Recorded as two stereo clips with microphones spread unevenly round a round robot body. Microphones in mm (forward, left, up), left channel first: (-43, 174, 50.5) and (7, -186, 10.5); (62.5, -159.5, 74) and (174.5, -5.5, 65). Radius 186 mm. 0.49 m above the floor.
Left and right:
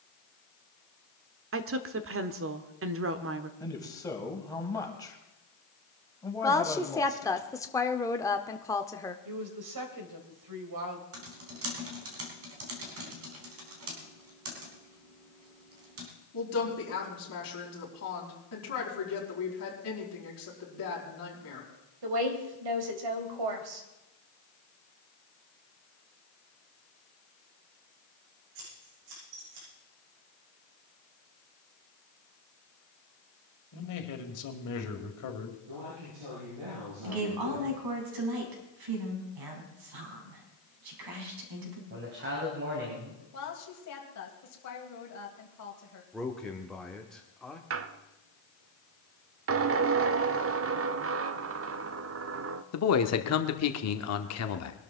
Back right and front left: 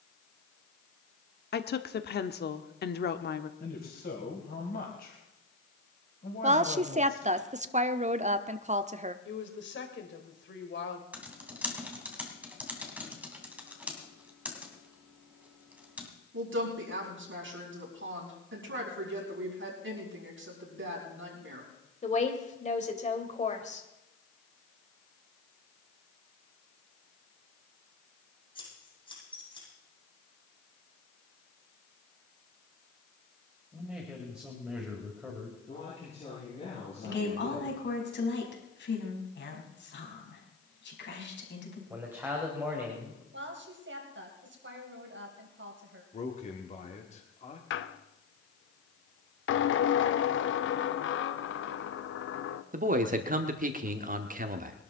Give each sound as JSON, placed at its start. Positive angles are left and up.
{"t": 1.5, "sound": "a woman speaking", "azimuth_deg": -120, "distance_m": 1.1}
{"t": 3.6, "sound": "a man speaking", "azimuth_deg": 180, "distance_m": 2.5}
{"t": 6.4, "sound": "a woman speaking", "azimuth_deg": 15, "distance_m": 1.0}
{"t": 9.2, "sound": "a woman speaking", "azimuth_deg": -110, "distance_m": 2.5}
{"t": 11.1, "sound": "typing on a keyboard", "azimuth_deg": -30, "distance_m": 3.0}
{"t": 16.3, "sound": "a woman speaking", "azimuth_deg": 45, "distance_m": 4.5}
{"t": 22.0, "sound": "a woman speaking", "azimuth_deg": -75, "distance_m": 2.5}
{"t": 28.6, "sound": "scissors", "azimuth_deg": -60, "distance_m": 9.0}
{"t": 33.7, "sound": "a man speaking", "azimuth_deg": 140, "distance_m": 2.0}
{"t": 35.7, "sound": "a man speaking", "azimuth_deg": -70, "distance_m": 8.5}
{"t": 37.0, "sound": "a woman speaking", "azimuth_deg": -105, "distance_m": 4.5}
{"t": 41.9, "sound": "a man speaking", "azimuth_deg": -25, "distance_m": 3.0}
{"t": 43.3, "sound": "a woman speaking", "azimuth_deg": 50, "distance_m": 3.0}
{"t": 46.1, "sound": "a man speaking", "azimuth_deg": -170, "distance_m": 1.3}
{"t": 47.7, "sound": "a squeak", "azimuth_deg": -130, "distance_m": 0.7}
{"t": 52.7, "sound": "a man speaking", "azimuth_deg": 60, "distance_m": 1.1}